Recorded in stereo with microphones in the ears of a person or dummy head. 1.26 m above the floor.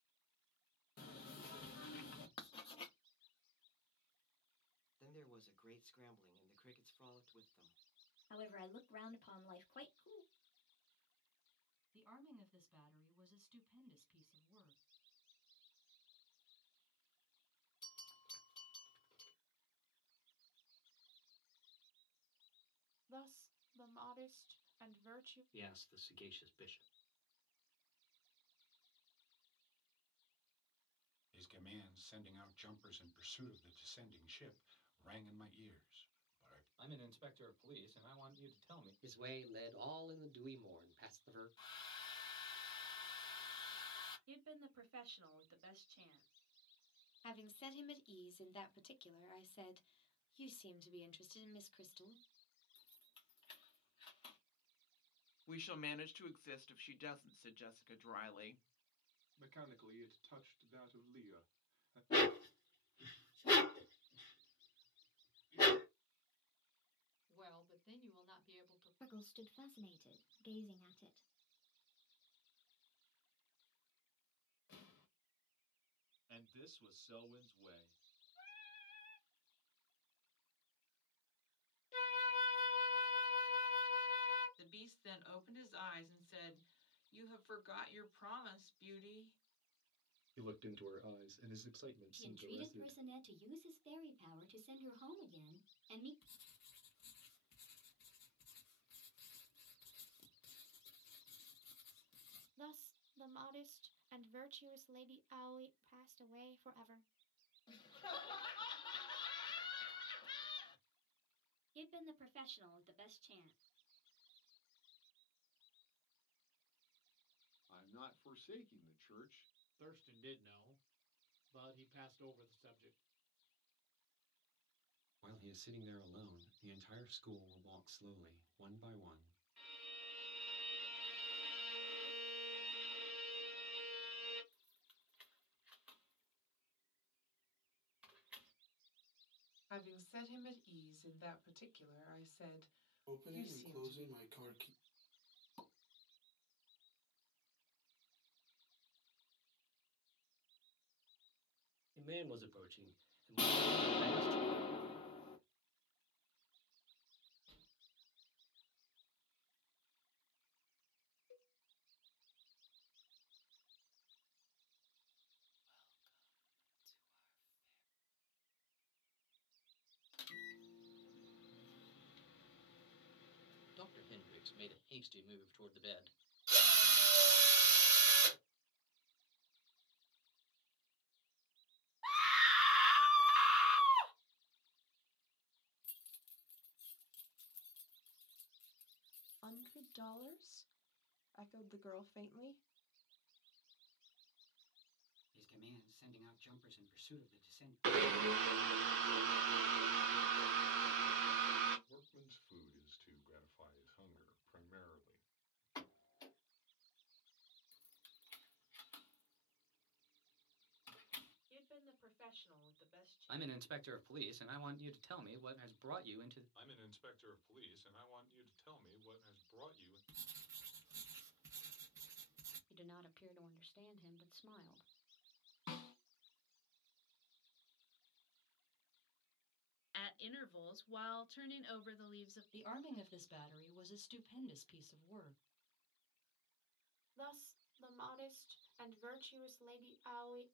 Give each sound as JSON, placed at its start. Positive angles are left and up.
{"t": 1.0, "sound": "knocking", "side_deg": 50, "distance_m": 0.7}
{"t": 2.4, "sound": "writing", "side_deg": 25, "distance_m": 0.6}
{"t": 5.0, "sound": "a man speaking", "side_deg": 10, "distance_m": 0.8}
{"t": 8.3, "sound": "a woman speaking", "side_deg": 40, "distance_m": 0.7}
{"t": 11.9, "sound": "a woman speaking", "side_deg": 0, "distance_m": 1.6}
{"t": 17.8, "sound": "a bell", "side_deg": 20, "distance_m": 1.1}
{"t": 23.1, "sound": "a woman speaking", "side_deg": -10, "distance_m": 0.9}
{"t": 25.5, "sound": "a man speaking", "side_deg": 20, "distance_m": 1.0}
{"t": 31.3, "sound": "a man speaking", "side_deg": 0, "distance_m": 1.5}
{"t": 36.8, "sound": "a man speaking", "side_deg": -20, "distance_m": 1.2}
{"t": 39.0, "sound": "a man speaking", "side_deg": -40, "distance_m": 0.6}
{"t": 41.6, "sound": "a hair dryer", "side_deg": 25, "distance_m": 0.8}
{"t": 44.3, "sound": "a woman speaking", "side_deg": -75, "distance_m": 0.9}
{"t": 47.2, "sound": "a woman speaking", "side_deg": 30, "distance_m": 0.8}
{"t": 52.8, "sound": "keys jangling", "side_deg": 25, "distance_m": 0.7}
{"t": 55.5, "sound": "a woman speaking", "side_deg": 40, "distance_m": 0.5}
{"t": 59.4, "sound": "a man speaking", "side_deg": -55, "distance_m": 0.8}
{"t": 62.1, "sound": "a dog barking", "side_deg": 15, "distance_m": 0.8}
{"t": 67.3, "sound": "a woman speaking", "side_deg": 5, "distance_m": 1.5}
{"t": 69.0, "sound": "a woman speaking", "side_deg": 10, "distance_m": 0.5}
{"t": 74.7, "sound": "an explosion", "side_deg": 50, "distance_m": 1.0}
{"t": 76.3, "sound": "a man speaking", "side_deg": -80, "distance_m": 1.3}
{"t": 78.3, "sound": "singing", "side_deg": 15, "distance_m": 0.7}
{"t": 81.9, "sound": "a flute", "side_deg": 40, "distance_m": 0.9}
{"t": 84.6, "sound": "a woman speaking", "side_deg": 65, "distance_m": 1.3}
{"t": 90.4, "sound": "a man speaking", "side_deg": -55, "distance_m": 1.1}
{"t": 92.1, "sound": "a woman speaking", "side_deg": -25, "distance_m": 1.0}
{"t": 96.2, "sound": "writing", "side_deg": 60, "distance_m": 1.1}
{"t": 102.6, "sound": "a woman speaking", "side_deg": -35, "distance_m": 0.7}
{"t": 107.7, "sound": "laughter", "side_deg": 25, "distance_m": 0.7}
{"t": 111.8, "sound": "a woman speaking", "side_deg": -35, "distance_m": 0.9}
{"t": 117.7, "sound": "a man speaking", "side_deg": 40, "distance_m": 0.7}
{"t": 119.8, "sound": "a man speaking", "side_deg": -60, "distance_m": 0.6}
{"t": 125.2, "sound": "a man speaking", "side_deg": -55, "distance_m": 1.2}
{"t": 129.6, "sound": "a violin", "side_deg": 0, "distance_m": 1.8}
{"t": 134.5, "sound": "keys jangling", "side_deg": -10, "distance_m": 0.7}
{"t": 139.7, "sound": "a woman speaking", "side_deg": 75, "distance_m": 1.3}
{"t": 143.1, "sound": "keys jangling", "side_deg": -20, "distance_m": 0.7}
{"t": 145.6, "sound": "a pop", "side_deg": 0, "distance_m": 1.9}
{"t": 152.0, "sound": "a man speaking", "side_deg": -10, "distance_m": 0.8}
{"t": 153.4, "sound": "an explosion", "side_deg": 30, "distance_m": 0.7}
{"t": 157.5, "sound": "a whoosh", "side_deg": -25, "distance_m": 0.6}
{"t": 161.3, "sound": "a cowbell", "side_deg": 60, "distance_m": 1.4}
{"t": 165.7, "sound": "whispering", "side_deg": 80, "distance_m": 1.0}
{"t": 170.1, "sound": "a microwave", "side_deg": 60, "distance_m": 0.8}
{"t": 173.8, "sound": "a man speaking", "side_deg": 30, "distance_m": 1.1}
{"t": 176.5, "sound": "a drill", "side_deg": -10, "distance_m": 1.3}
{"t": 182.0, "sound": "a scream", "side_deg": -5, "distance_m": 0.8}
{"t": 185.8, "sound": "keys jangling", "side_deg": 50, "distance_m": 0.8}
{"t": 189.4, "sound": "a woman speaking", "side_deg": 20, "distance_m": 0.8}
{"t": 195.3, "sound": "a man speaking", "side_deg": 60, "distance_m": 1.3}
{"t": 197.8, "sound": "a blender", "side_deg": -65, "distance_m": 0.5}
{"t": 201.9, "sound": "a man speaking", "side_deg": 35, "distance_m": 1.0}
{"t": 205.8, "sound": "a pop", "side_deg": 15, "distance_m": 0.7}
{"t": 207.7, "sound": "keys jangling", "side_deg": 15, "distance_m": 0.9}
{"t": 211.5, "sound": "a woman speaking", "side_deg": -5, "distance_m": 1.4}
{"t": 213.3, "sound": "a man speaking", "side_deg": -65, "distance_m": 0.6}
{"t": 216.6, "sound": "a man speaking", "side_deg": 5, "distance_m": 1.3}
{"t": 220.1, "sound": "writing", "side_deg": -15, "distance_m": 0.8}
{"t": 222.7, "sound": "a woman speaking", "side_deg": 5, "distance_m": 0.8}
{"t": 225.7, "sound": "a snare drum", "side_deg": 55, "distance_m": 1.8}
{"t": 229.9, "sound": "a woman speaking", "side_deg": 60, "distance_m": 0.7}
{"t": 232.5, "sound": "a woman speaking", "side_deg": 40, "distance_m": 1.1}
{"t": 237.2, "sound": "a woman speaking", "side_deg": -10, "distance_m": 1.3}